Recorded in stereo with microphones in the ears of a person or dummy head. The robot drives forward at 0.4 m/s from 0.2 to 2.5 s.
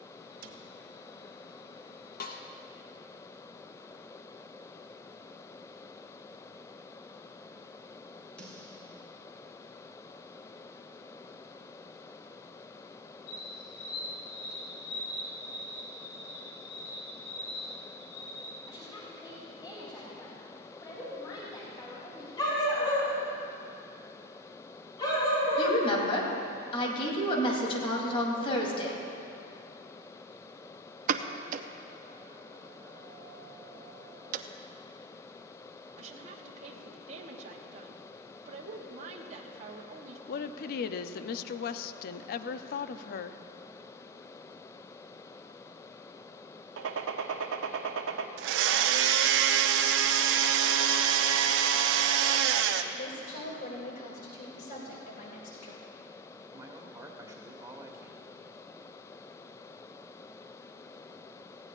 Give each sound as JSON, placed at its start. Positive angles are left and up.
{"t": 0.4, "sound": "a cupboard door", "side_deg": -55, "distance_m": 1.9}
{"t": 2.2, "sound": "a snare drum", "side_deg": 50, "distance_m": 0.9}
{"t": 8.4, "sound": "a snare drum", "side_deg": 5, "distance_m": 3.5}
{"t": 13.3, "sound": "a squeak", "side_deg": 60, "distance_m": 3.5}
{"t": 18.7, "sound": "a woman speaking", "side_deg": 30, "distance_m": 3.0}
{"t": 22.4, "sound": "a dog barking", "side_deg": 25, "distance_m": 5.0}
{"t": 25.6, "sound": "a woman speaking", "side_deg": 30, "distance_m": 3.0}
{"t": 31.1, "sound": "a pop", "side_deg": -45, "distance_m": 0.6}
{"t": 36.0, "sound": "a woman speaking", "side_deg": -40, "distance_m": 1.3}
{"t": 40.3, "sound": "a woman speaking", "side_deg": 55, "distance_m": 0.6}
{"t": 46.8, "sound": "a gunshot", "side_deg": -80, "distance_m": 0.8}
{"t": 48.4, "sound": "a blender", "side_deg": -70, "distance_m": 0.7}
{"t": 52.9, "sound": "a woman speaking", "side_deg": 55, "distance_m": 2.5}
{"t": 56.5, "sound": "a man speaking", "side_deg": -10, "distance_m": 1.3}